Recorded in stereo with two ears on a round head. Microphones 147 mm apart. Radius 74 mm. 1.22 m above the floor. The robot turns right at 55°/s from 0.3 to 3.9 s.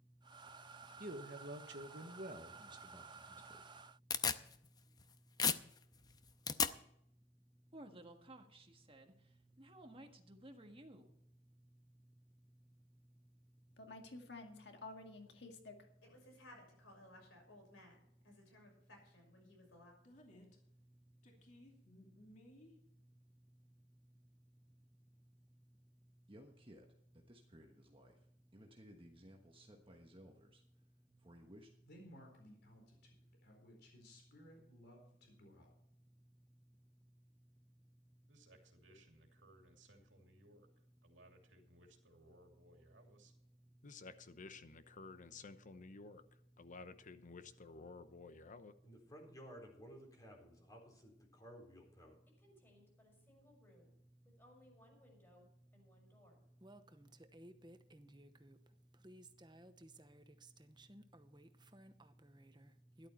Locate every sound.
1.0 s a man speaking: 120° right, 1.3 m; by 3.7 s 25° left, 1.3 m
4.1 s tearing paper: 25° left (ahead or behind), 0.6 m
7.7 s a woman speaking: 30° right (ahead or behind), 1.7 m
13.8 s a woman speaking: 65° left (ahead or behind), 2.0 m
16.0 s a woman speaking: 80° left, 6.5 m
20.0 s a woman speaking: 40° left (ahead or behind), 2.5 m
26.3 s a man speaking: 30° right (ahead or behind), 1.3 m
31.9 s a man speaking: 70° left (ahead or behind), 4 m
38.3 s a man speaking: 80° right, 2.5 m
43.8 s a man speaking: 50° left (ahead or behind), 0.9 m
48.8 s a man speaking: 20° left (ahead or behind), 4 m
52.3 s a woman speaking: 15° left (ahead or behind), 6 m
56.6 s a woman speaking: 25° right (ahead or behind), 0.9 m